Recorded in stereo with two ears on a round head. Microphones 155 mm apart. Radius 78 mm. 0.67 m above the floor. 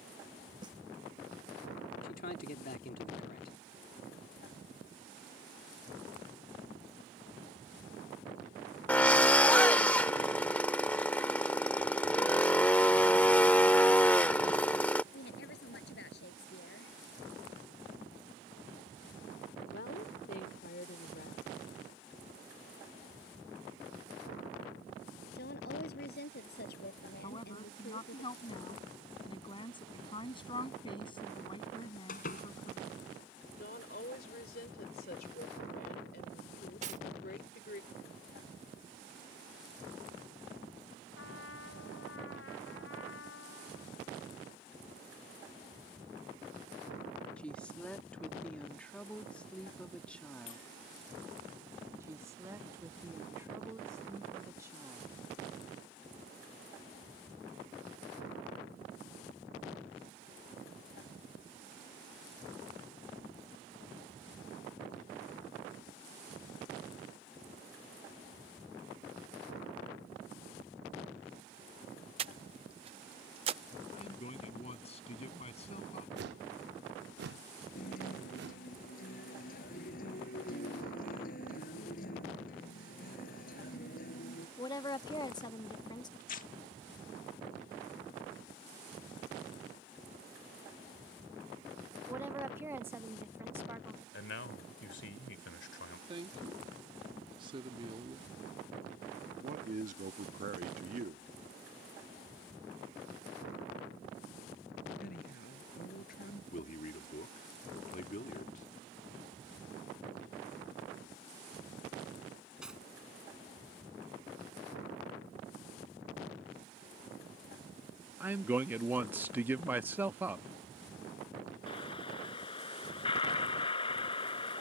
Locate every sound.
0.6 s a snare drum: 25° right (ahead or behind)
2.0 s a man speaking: 55° left (ahead or behind)
8.9 s a drill: 10° left (ahead or behind)
15.1 s a woman speaking: 70° left (ahead or behind)
19.7 s a woman speaking: 65° left (ahead or behind)
25.4 s a woman speaking: 65° left (ahead or behind)
27.2 s a woman speaking: 30° left (ahead or behind)
32.1 s a door slam: 55° left (ahead or behind)
33.6 s a woman speaking: 55° left (ahead or behind)
36.8 s cutlery clinking: 45° right (ahead or behind)
41.1 s a trumpet: 85° left
47.4 s a woman speaking: 5° left (ahead or behind)
50.5 s a bell: 80° left
52.0 s a woman speaking: 15° right (ahead or behind)
72.2 s breathing: 35° right (ahead or behind)
73.9 s a man speaking: 35° left (ahead or behind)
76.2 s a whoosh: 70° right (ahead or behind)
77.8 s a guitar: 55° left (ahead or behind)
84.6 s a woman speaking: 25° left (ahead or behind)
86.2 s tearing paper: 50° left (ahead or behind)
92.1 s a woman speaking: 15° right (ahead or behind)
94.1 s a man speaking: 70° left (ahead or behind)
96.1 s a woman speaking: 25° right (ahead or behind)
99.4 s a man speaking: 45° right (ahead or behind)
105.0 s a woman speaking: 55° left (ahead or behind)
106.5 s a man speaking: 45° left (ahead or behind)
112.6 s cutlery clinking: 5° right (ahead or behind)
118.2 s a man speaking: 10° right (ahead or behind)
121.7 s an explosion: 30° left (ahead or behind)